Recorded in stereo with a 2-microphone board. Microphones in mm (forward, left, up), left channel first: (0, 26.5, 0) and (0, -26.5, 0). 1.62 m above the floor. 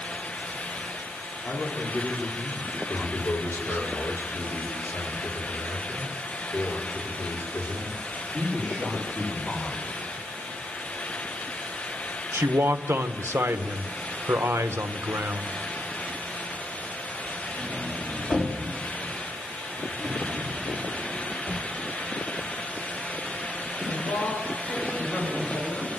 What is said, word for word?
I was considering because you could go to spare knowledge to the Scientific American or typically prison. He was shot through the eye. She walked on beside him, her eyes on the ground.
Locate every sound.
1.4 s a woman speaking: 60° left (ahead or behind), 5 m
2.9 s a man speaking: 75° left (ahead or behind), 6 m
8.3 s a man speaking: 35° left (ahead or behind), 4.5 m
12.3 s a man speaking: 60° right (ahead or behind), 1.0 m
17.6 s a sliding door: 20° left (ahead or behind), 3.5 m
23.9 s a man speaking: 90° left, 8 m